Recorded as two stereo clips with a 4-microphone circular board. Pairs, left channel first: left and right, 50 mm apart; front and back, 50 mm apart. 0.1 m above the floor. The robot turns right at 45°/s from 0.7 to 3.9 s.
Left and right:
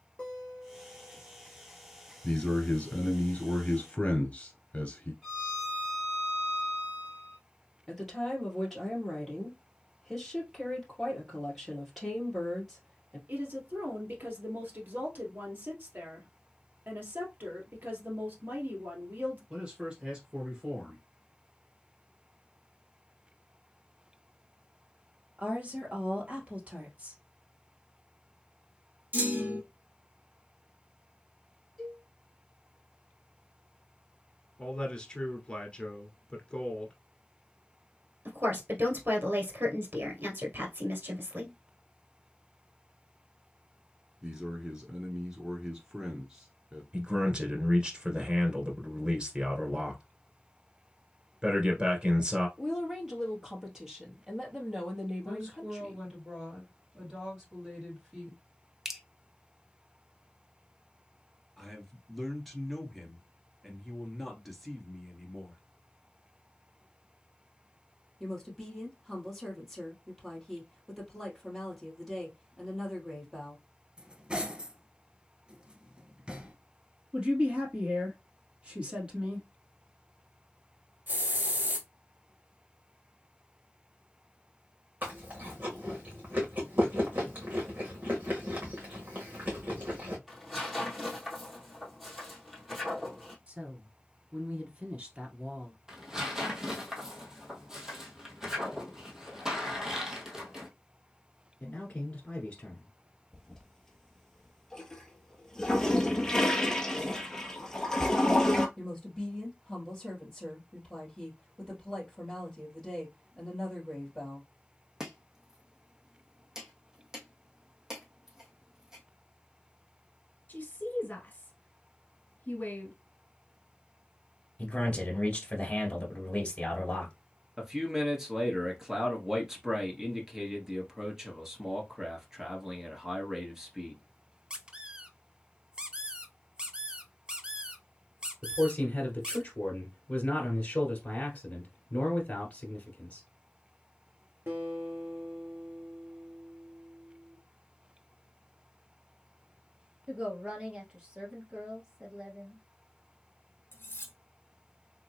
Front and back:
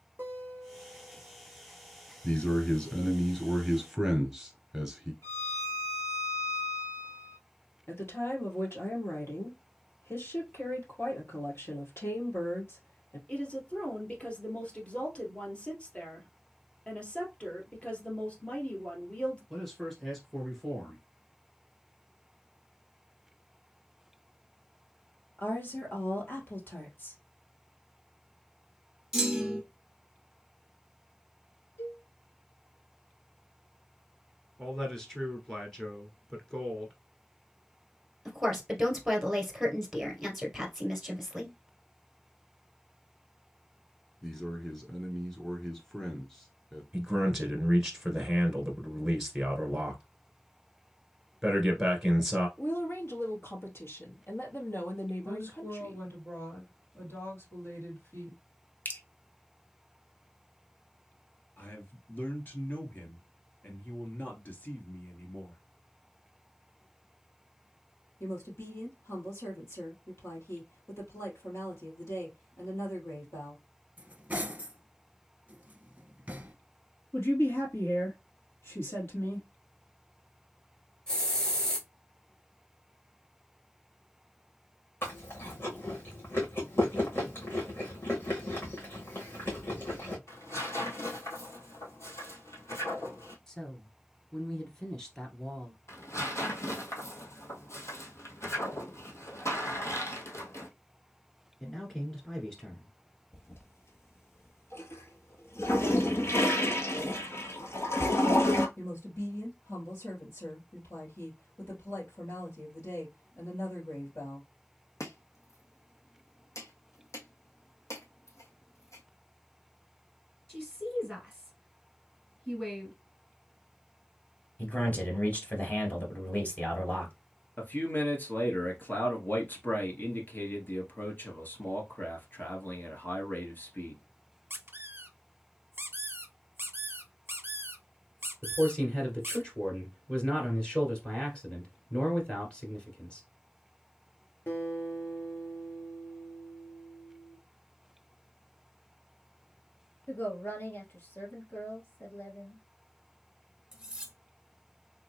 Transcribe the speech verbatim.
These are his enemies or his friends, as he... At the time of which I am writing, his ship carried quite a collection of tame birds. And it is a throne because the most exalted one sits there, and a scepter because the most mighty one wields... Let us first ask for reform. Ours are all apple tarts. All that is true, replied Joe, but gold. Of course, but don't spoil the lace curtains, dear, answered Patsy mischievously. These are his enemies or his friends. He grunted and reached for the handle that would release the outer lock. Better get back inside. We'll arrange a little competition and let them know in the neighboring country. One squirrel went abroad, a dog's belated feet. I have learned to know him, and he will not deceive me anymore. Your most obedient, humble servant, sir, replied he, with the polite formality of the day, and another grave bow. Would you be happy here? She said to me. So, when we had finished that wall, it now came to Spivey's turn. Your most obedient, humble servant, sir, replied he, with the polite formality of the day, and another grave bow. She sees us. He waved. He grunted and reached for the handle that would release the outer lock. A few minutes later, a cloud of white spray indicated the approach of a small craft traveling at a high rate of speed. The porcine head of the churchwarden was not on his shoulders by accident, nor without significance. To go running after servant girls, said Levin.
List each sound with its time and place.
0.2 s a guitar: 155° left, 2 m; by 1.2 s straight behind, 2 m
2.2 s a man speaking: 30° left, 1.4 m; by 5.1 s 105° left, 1.4 m
5.2 s a violin: 5° right, 2.5 m
7.9 s a woman speaking: straight ahead, 2.5 m
13.3 s a woman speaking: 60° right, 1.9 m
19.5 s a man speaking: 80° right, 1.7 m
25.4 s a woman speaking: 40° right, 2.5 m
29.1 s a clunk: 110° right, 2 m
31.8 s a cowbell: straight ahead, 2 m
34.6 s a man speaking: 65° left, 1.3 m
38.2 s a woman speaking: 95° right, 1.7 m
44.2 s a man speaking: 65° right, 1.1 m
46.9 s a man speaking: 105° right, 1.2 m
52.6 s a woman speaking: 15° right, 2 m
55.2 s a woman speaking: 15° right, 3 m
58.9 s dripping: 15° right, 0.8 m
61.6 s a man speaking: straight ahead, 1.6 m
68.2 s a woman speaking: straight ahead, 2.5 m
74.0 s cutlery clinking: 145° right, 1.1 m
77.1 s a man speaking: 25° right, 2.5 m
81.1 s a hiss: 70° right, 2 m
85.0 s chewing: 40° right, 2.5 m
90.3 s tearing paper: straight ahead, 2.5 m
93.5 s a woman speaking: 65° right, 1.2 m
95.9 s tearing paper: 15° right, 1.2 m
101.6 s a man speaking: 70° left, 1.4 m
103.3 s a toilet flushing: 15° left, 0.9 m
108.8 s a woman speaking: 5° left, 2.5 m
115.0 s chopping: 10° right, 1.7 m
120.5 s a woman speaking: 80° left, 1.8 m
124.6 s a man speaking: 35° left, 1.8 m
127.6 s a man speaking: 15° right, 1.4 m
134.5 s a squeak: 155° right, 0.5 m
138.4 s a man speaking: 55° left, 1.5 m
144.5 s a guitar: 50° right, 1.9 m
150.1 s a woman speaking: 25° right, 1.7 m
153.7 s cutlery clinking: 105° left, 1.2 m